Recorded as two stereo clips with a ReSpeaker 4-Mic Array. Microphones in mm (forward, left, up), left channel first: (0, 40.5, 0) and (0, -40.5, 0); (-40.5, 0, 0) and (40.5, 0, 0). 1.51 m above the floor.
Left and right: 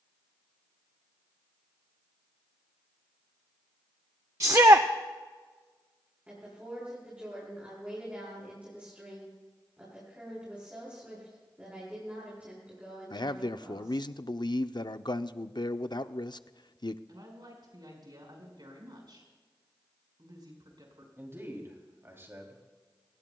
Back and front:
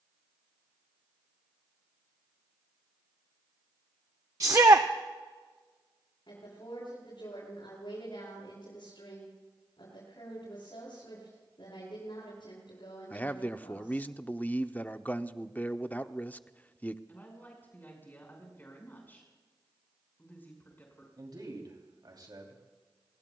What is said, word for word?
At the fords of the Jordan I waded out into the stream, but the current was so swift that I did not attempt to go I and have swim therefore across. reason to believe that our guns will bear without risk the and I liked the idea of it very much. Lizzie pricked up her. Indeed, I said.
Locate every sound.
4.4 s a shout: 45° right, 0.7 m
6.3 s a woman speaking: 160° right, 9.5 m
13.1 s a man speaking: 110° left, 0.6 m
17.1 s a woman speaking: 115° right, 5.5 m
21.2 s a man speaking: 30° right, 3 m